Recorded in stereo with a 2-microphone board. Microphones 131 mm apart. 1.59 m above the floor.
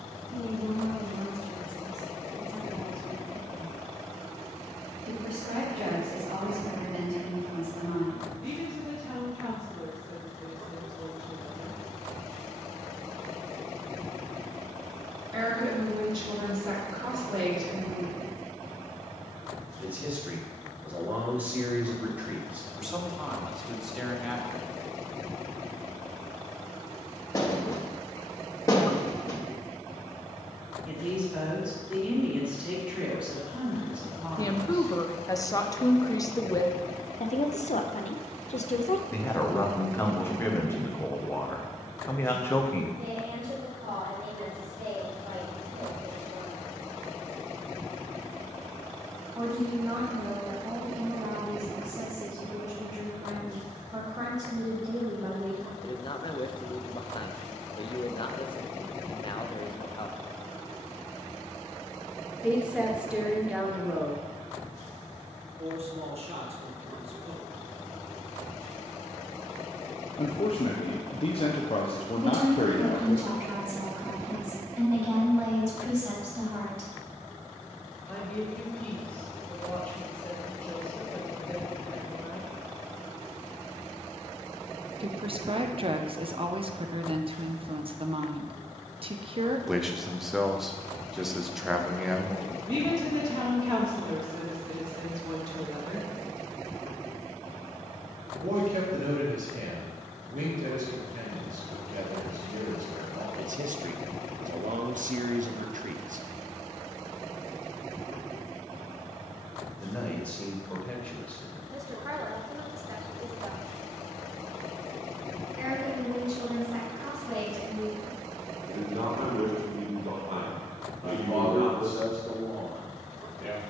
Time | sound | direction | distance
0.3 | a woman speaking | 60° right (ahead or behind) | 2.5 m
5.0 | a woman speaking | 75° right (ahead or behind) | 3.5 m
8.4 | a woman speaking | 25° right (ahead or behind) | 2 m
15.3 | a woman speaking | 35° right (ahead or behind) | 2.5 m
19.8 | a man speaking | 15° right (ahead or behind) | 1.6 m
22.8 | a man speaking | 5° right (ahead or behind) | 1.3 m
27.3 | a thud | 25° left (ahead or behind) | 1.1 m
30.9 | a woman speaking | 10° right (ahead or behind) | 2.5 m
34.4 | a woman speaking | 25° left (ahead or behind) | 0.6 m
37.2 | a woman speaking | 60° left (ahead or behind) | 0.6 m
39.1 | a man speaking | 20° left (ahead or behind) | 1.0 m
43.0 | a woman speaking | 80° right | 2.0 m
49.4 | a woman speaking | 30° right (ahead or behind) | 1.1 m
55.8 | a man speaking | 40° left (ahead or behind) | 0.6 m
62.4 | a woman speaking | 10° right (ahead or behind) | 1.1 m
65.6 | a man speaking | 50° right (ahead or behind) | 1.5 m
70.2 | a man speaking | 45° left (ahead or behind) | 0.6 m
72.2 | a woman speaking | 25° right (ahead or behind) | 3 m
78.1 | a woman speaking | 10° left (ahead or behind) | 1.5 m
85.0 | a woman speaking | 45° right (ahead or behind) | 0.6 m
89.7 | a man speaking | 5° right (ahead or behind) | 0.5 m
92.7 | a woman speaking | 30° right (ahead or behind) | 1.6 m
98.3 | a man speaking | 80° right | 1.7 m
103.3 | a man speaking | 80° right | 0.7 m
109.8 | a man speaking | 10° left (ahead or behind) | 1.4 m
111.7 | a woman speaking | 25° right (ahead or behind) | 0.7 m
115.6 | a woman speaking | 25° right (ahead or behind) | 3 m
118.7 | a man speaking | 60° right (ahead or behind) | 1.6 m
121.0 | a man speaking | 25° left (ahead or behind) | 3 m